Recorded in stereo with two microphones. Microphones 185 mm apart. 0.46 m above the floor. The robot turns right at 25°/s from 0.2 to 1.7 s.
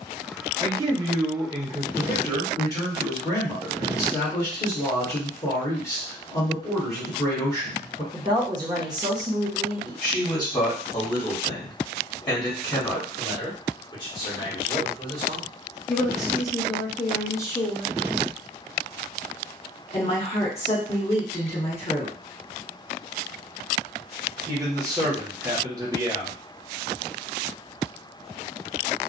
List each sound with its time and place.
0.6 s a man speaking: 20° right (ahead or behind), 0.7 m
1.9 s a man speaking: 20° left (ahead or behind), 1.8 m
8.1 s a woman speaking: 20° right (ahead or behind), 1.0 m
10.0 s a man speaking: 25° left (ahead or behind), 1.3 m
13.2 s a man speaking: 25° left (ahead or behind), 1.4 m
15.9 s a woman speaking: 20° left (ahead or behind), 0.8 m
19.9 s a woman speaking: 35° left (ahead or behind), 1.2 m
24.5 s a man speaking: 20° right (ahead or behind), 1.0 m